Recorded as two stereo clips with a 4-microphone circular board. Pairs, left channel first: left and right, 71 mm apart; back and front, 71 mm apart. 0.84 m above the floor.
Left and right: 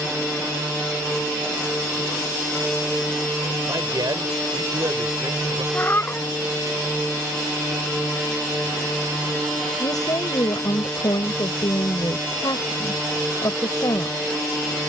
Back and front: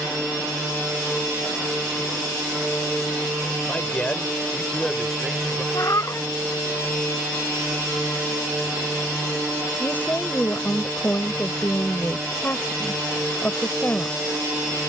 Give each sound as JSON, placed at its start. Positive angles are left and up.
{"t": 3.7, "sound": "a man speaking", "azimuth_deg": -115}
{"t": 5.7, "sound": "a cat meowing", "azimuth_deg": 150}
{"t": 9.8, "sound": "a woman speaking", "azimuth_deg": 120}